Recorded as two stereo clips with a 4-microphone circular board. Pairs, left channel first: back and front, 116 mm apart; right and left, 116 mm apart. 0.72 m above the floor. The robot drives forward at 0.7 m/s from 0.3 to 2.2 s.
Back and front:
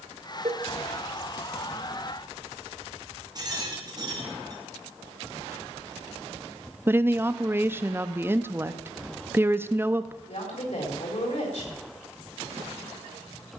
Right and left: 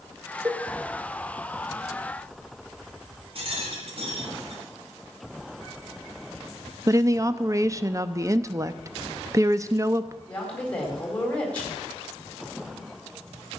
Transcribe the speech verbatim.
But in the operation of the intellect, there is no... Ja, we're rich.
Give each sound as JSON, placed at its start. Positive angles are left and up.
{"t": 0.5, "sound": "a cowbell", "azimuth_deg": 25, "distance_m": 1.3}
{"t": 3.4, "sound": "a rattle", "azimuth_deg": 55, "distance_m": 2.5}
{"t": 6.9, "sound": "a woman speaking", "azimuth_deg": 55, "distance_m": 0.5}
{"t": 10.3, "sound": "a woman speaking", "azimuth_deg": -170, "distance_m": 4.0}